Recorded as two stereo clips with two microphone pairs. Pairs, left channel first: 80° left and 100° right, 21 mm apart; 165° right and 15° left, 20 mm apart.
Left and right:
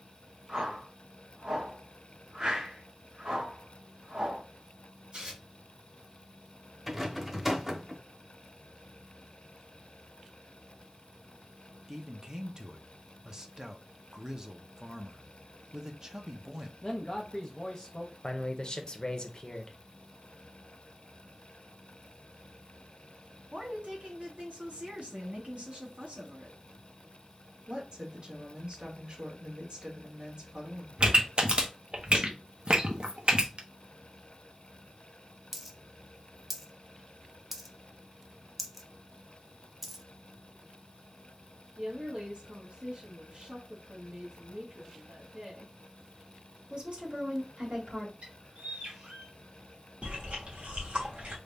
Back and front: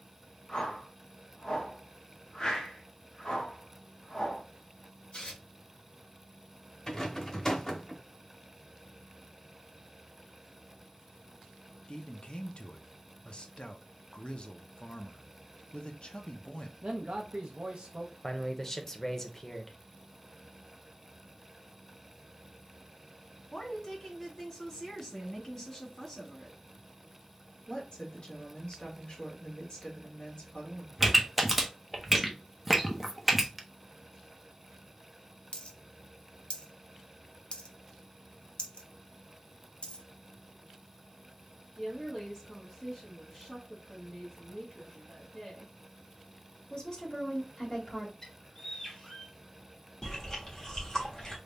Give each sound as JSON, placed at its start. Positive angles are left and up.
{"t": 0.5, "sound": "a whoosh", "azimuth_deg": -125, "distance_m": 1.2}
{"t": 5.1, "sound": "tearing paper", "azimuth_deg": -130, "distance_m": 1.7}
{"t": 6.9, "sound": "a rattle", "azimuth_deg": -165, "distance_m": 0.8}
{"t": 11.9, "sound": "a man speaking", "azimuth_deg": -140, "distance_m": 0.6}
{"t": 16.8, "sound": "a man speaking", "azimuth_deg": 25, "distance_m": 0.6}
{"t": 18.2, "sound": "a man speaking", "azimuth_deg": 130, "distance_m": 0.6}
{"t": 23.5, "sound": "a woman speaking", "azimuth_deg": -100, "distance_m": 2.5}
{"t": 27.7, "sound": "a woman speaking", "azimuth_deg": -130, "distance_m": 1.6}
{"t": 31.0, "sound": "a pop", "azimuth_deg": -70, "distance_m": 0.7}
{"t": 33.6, "sound": "a finger snap", "azimuth_deg": -75, "distance_m": 0.6}
{"t": 35.5, "sound": "a dropped coin", "azimuth_deg": -175, "distance_m": 0.6}
{"t": 41.8, "sound": "a woman speaking", "azimuth_deg": -95, "distance_m": 1.0}
{"t": 46.7, "sound": "a woman speaking", "azimuth_deg": -115, "distance_m": 1.9}
{"t": 48.2, "sound": "a bird", "azimuth_deg": -95, "distance_m": 2.0}
{"t": 50.0, "sound": "chewing", "azimuth_deg": -110, "distance_m": 1.2}